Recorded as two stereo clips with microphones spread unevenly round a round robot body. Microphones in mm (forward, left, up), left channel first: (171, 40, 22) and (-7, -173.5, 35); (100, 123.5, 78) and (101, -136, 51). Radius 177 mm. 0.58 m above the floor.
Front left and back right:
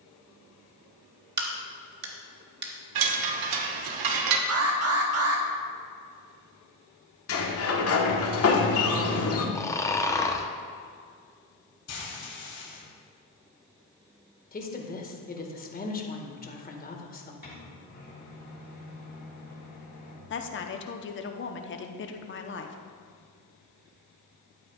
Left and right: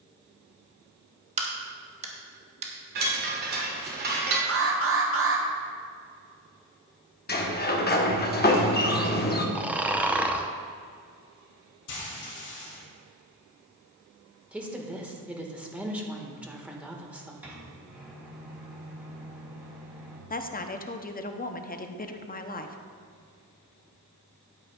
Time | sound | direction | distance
1.4 | a crack | 115° right | 1.3 m
3.0 | a chime | 150° right | 0.7 m
4.5 | an alarm | 105° right | 1.2 m
7.3 | a sliding door | 40° left | 1.2 m
9.6 | snoring | 15° right | 0.8 m
11.9 | frying | 90° left | 2.5 m
14.5 | a woman speaking | 5° right | 1.7 m
17.4 | a microwave | 5° right | 3.5 m
20.3 | a woman speaking | 40° left | 0.8 m